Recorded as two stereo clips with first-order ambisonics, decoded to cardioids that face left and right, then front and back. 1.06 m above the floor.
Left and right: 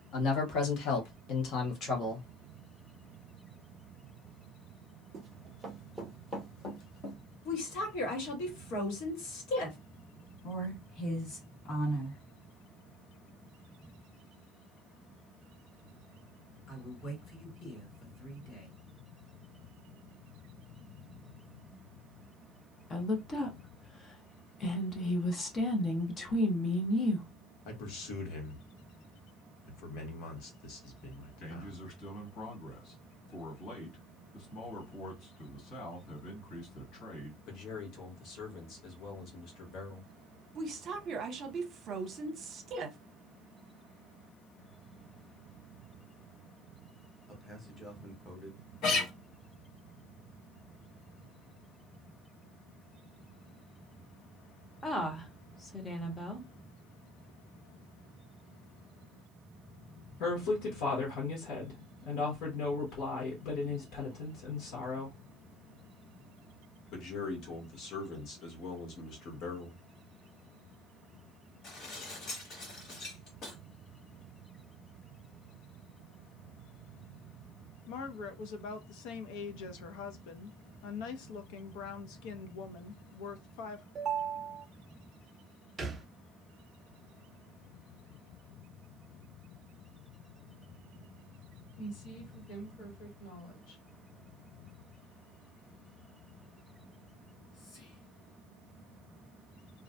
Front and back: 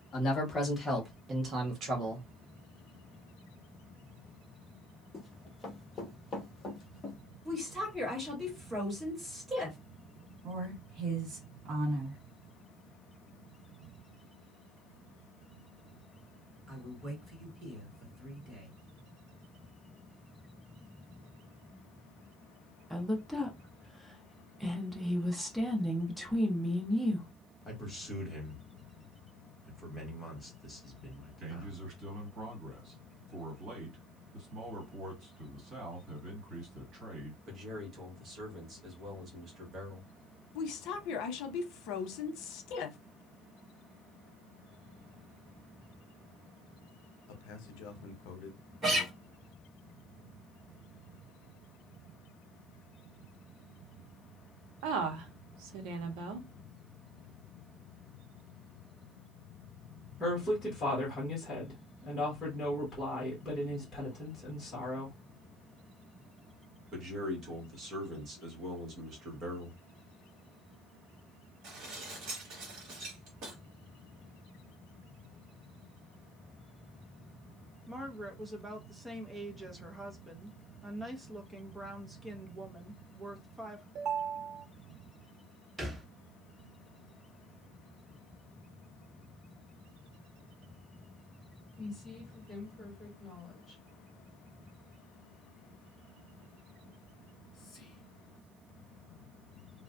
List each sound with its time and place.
0.1 s a man speaking: 60° left, 1.1 m; by 2.2 s 155° left, 1.0 m
5.1 s running footsteps: 70° right, 1.1 m; by 7.2 s 60° left, 1.5 m
7.5 s a woman speaking: 105° left, 1.3 m
10.4 s a woman speaking: 135° left, 1.6 m
16.7 s a man speaking: 130° left, 1.5 m
22.9 s a woman speaking: 105° left, 0.5 m
27.6 s a man speaking: 85° left, 1.1 m
31.4 s a man speaking: 135° left, 1.6 m
37.5 s a man speaking: 125° left, 1.0 m
40.5 s a woman speaking: 35° right, 0.7 m
47.3 s a man speaking: 5° left, 0.8 m
48.8 s a guitar: 120° left, 1.0 m
54.8 s a woman speaking: 165° left, 0.7 m
60.2 s a woman speaking: 80° left, 1.1 m
66.9 s a man speaking: 130° left, 1.1 m
71.6 s dishes clattering: 145° left, 1.2 m
77.9 s a woman speaking: 100° left, 0.6 m
84.0 s a ringtone: 150° right, 0.7 m
85.8 s a thud: 135° right, 0.6 m
91.8 s a woman speaking: 75° left, 1.4 m
97.2 s whispering: 85° left, 0.9 m